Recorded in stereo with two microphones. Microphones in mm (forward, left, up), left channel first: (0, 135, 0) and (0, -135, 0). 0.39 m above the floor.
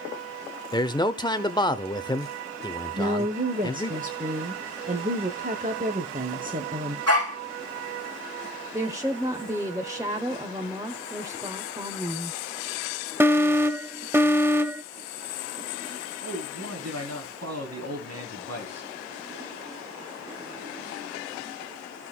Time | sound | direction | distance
0.7 | a man speaking | 15° left (ahead or behind) | 0.8 m
2.9 | a woman speaking | 30° right (ahead or behind) | 1.2 m
7.1 | a dog barking | 55° right (ahead or behind) | 5 m
8.7 | a woman speaking | 10° right (ahead or behind) | 1.2 m
13.2 | an alarm | 10° right (ahead or behind) | 1.1 m
16.2 | a man speaking | 60° right (ahead or behind) | 3 m